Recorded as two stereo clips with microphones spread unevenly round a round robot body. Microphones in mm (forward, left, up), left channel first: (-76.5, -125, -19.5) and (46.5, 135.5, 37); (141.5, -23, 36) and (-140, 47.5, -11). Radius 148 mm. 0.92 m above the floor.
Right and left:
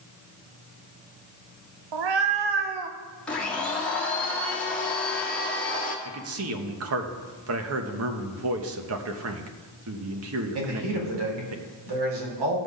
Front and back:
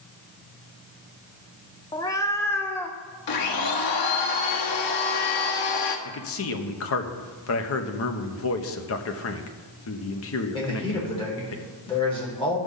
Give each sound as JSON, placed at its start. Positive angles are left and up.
{"t": 1.9, "sound": "a cat meowing", "azimuth_deg": 65, "distance_m": 0.7}
{"t": 3.3, "sound": "a blender", "azimuth_deg": -35, "distance_m": 1.7}
{"t": 6.0, "sound": "a man speaking", "azimuth_deg": 25, "distance_m": 1.3}
{"t": 10.6, "sound": "a man speaking", "azimuth_deg": 60, "distance_m": 4.0}